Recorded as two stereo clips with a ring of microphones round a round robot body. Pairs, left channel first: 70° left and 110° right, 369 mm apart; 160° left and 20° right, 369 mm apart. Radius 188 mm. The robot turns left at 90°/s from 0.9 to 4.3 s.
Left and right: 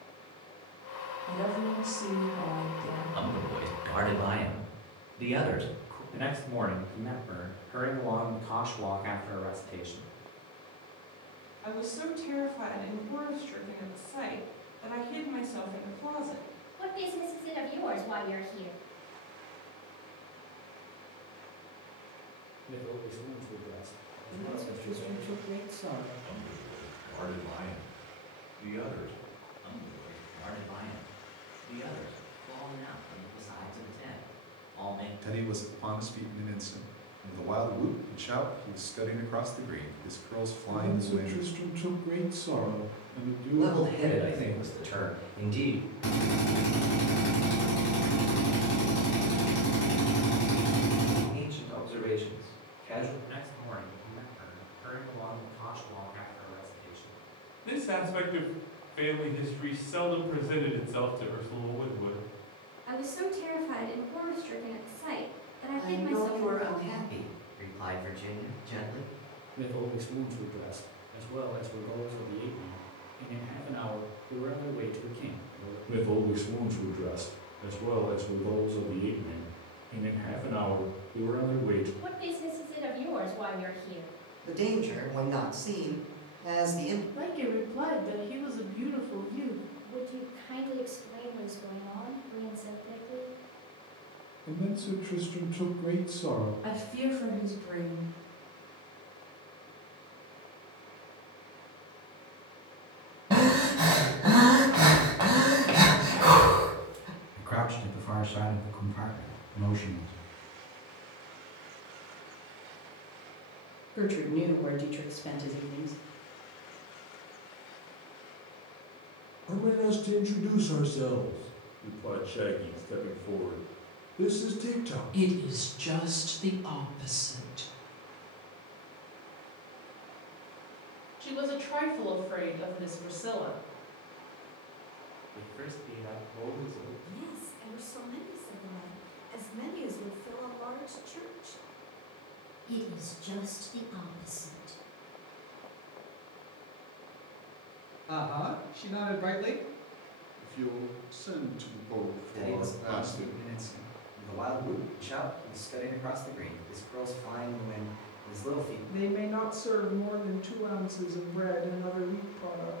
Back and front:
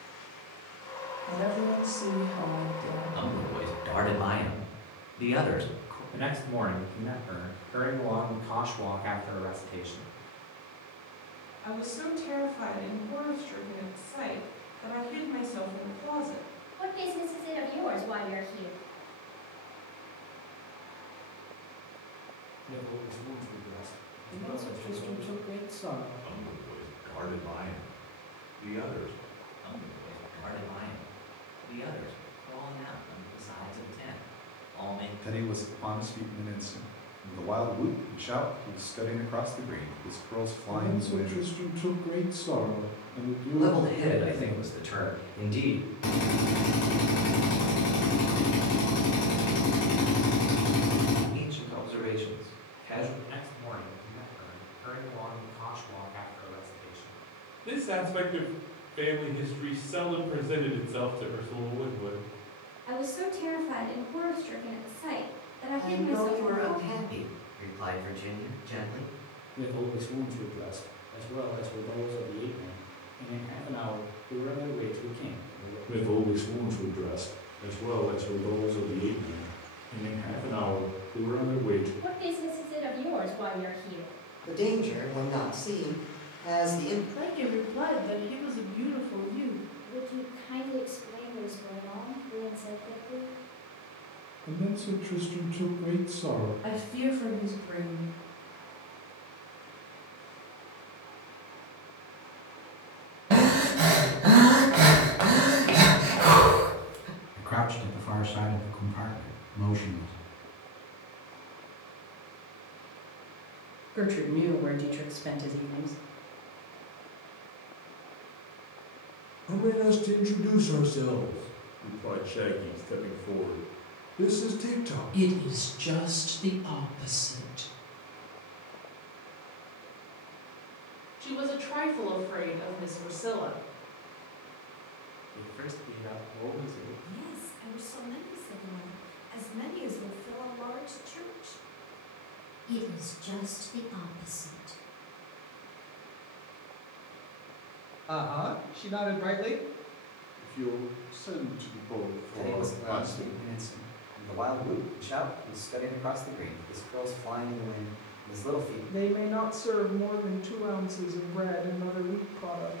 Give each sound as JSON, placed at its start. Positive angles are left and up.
{"t": 1.3, "sound": "a woman speaking", "azimuth_deg": 130, "distance_m": 1.2}
{"t": 3.1, "sound": "a man speaking", "azimuth_deg": -75, "distance_m": 0.8}
{"t": 6.1, "sound": "a man speaking", "azimuth_deg": -30, "distance_m": 1.5}
{"t": 11.6, "sound": "a woman speaking", "azimuth_deg": 105, "distance_m": 1.7}
{"t": 16.8, "sound": "a woman speaking", "azimuth_deg": -10, "distance_m": 1.8}
{"t": 22.7, "sound": "a man speaking", "azimuth_deg": 135, "distance_m": 1.4}
{"t": 24.3, "sound": "a man speaking", "azimuth_deg": -115, "distance_m": 0.7}
{"t": 26.2, "sound": "a man speaking", "azimuth_deg": -60, "distance_m": 1.1}
{"t": 29.6, "sound": "a man speaking", "azimuth_deg": 120, "distance_m": 0.8}
{"t": 35.2, "sound": "a man speaking", "azimuth_deg": -105, "distance_m": 0.6}
{"t": 40.7, "sound": "a man speaking", "azimuth_deg": -140, "distance_m": 0.7}
{"t": 43.6, "sound": "a man speaking", "azimuth_deg": -175, "distance_m": 1.0}
{"t": 46.0, "sound": "a drill", "azimuth_deg": 110, "distance_m": 1.8}
{"t": 51.3, "sound": "a man speaking", "azimuth_deg": -15, "distance_m": 1.2}
{"t": 53.2, "sound": "a man speaking", "azimuth_deg": 120, "distance_m": 1.8}
{"t": 57.6, "sound": "a man speaking", "azimuth_deg": 50, "distance_m": 1.1}
{"t": 62.9, "sound": "a woman speaking", "azimuth_deg": -55, "distance_m": 1.7}
{"t": 65.7, "sound": "a man speaking", "azimuth_deg": -10, "distance_m": 1.8}
{"t": 69.6, "sound": "a man speaking", "azimuth_deg": -135, "distance_m": 0.8}
{"t": 75.9, "sound": "a man speaking", "azimuth_deg": -110, "distance_m": 0.9}
{"t": 82.0, "sound": "a woman speaking", "azimuth_deg": -25, "distance_m": 1.8}
{"t": 84.4, "sound": "a man speaking", "azimuth_deg": -130, "distance_m": 0.9}
{"t": 87.2, "sound": "a woman speaking", "azimuth_deg": 135, "distance_m": 0.9}
{"t": 89.8, "sound": "a woman speaking", "azimuth_deg": -135, "distance_m": 0.9}
{"t": 94.5, "sound": "a man speaking", "azimuth_deg": 10, "distance_m": 0.6}
{"t": 96.6, "sound": "a woman speaking", "azimuth_deg": 60, "distance_m": 1.2}
{"t": 103.3, "sound": "breathing", "azimuth_deg": -35, "distance_m": 0.8}
{"t": 107.4, "sound": "a man speaking", "azimuth_deg": 110, "distance_m": 1.9}
{"t": 114.0, "sound": "a woman speaking", "azimuth_deg": 5, "distance_m": 0.7}
{"t": 119.5, "sound": "a man speaking", "azimuth_deg": 120, "distance_m": 0.6}
{"t": 125.1, "sound": "a woman speaking", "azimuth_deg": -25, "distance_m": 1.1}
{"t": 131.2, "sound": "a woman speaking", "azimuth_deg": 55, "distance_m": 1.4}
{"t": 135.3, "sound": "a man speaking", "azimuth_deg": 165, "distance_m": 0.7}
{"t": 137.0, "sound": "a woman speaking", "azimuth_deg": 135, "distance_m": 1.5}
{"t": 142.7, "sound": "a woman speaking", "azimuth_deg": 120, "distance_m": 1.3}
{"t": 148.1, "sound": "a woman speaking", "azimuth_deg": 60, "distance_m": 0.7}
{"t": 150.4, "sound": "a man speaking", "azimuth_deg": -125, "distance_m": 0.6}
{"t": 152.3, "sound": "a man speaking", "azimuth_deg": -20, "distance_m": 1.6}
{"t": 158.9, "sound": "a woman speaking", "azimuth_deg": 90, "distance_m": 0.6}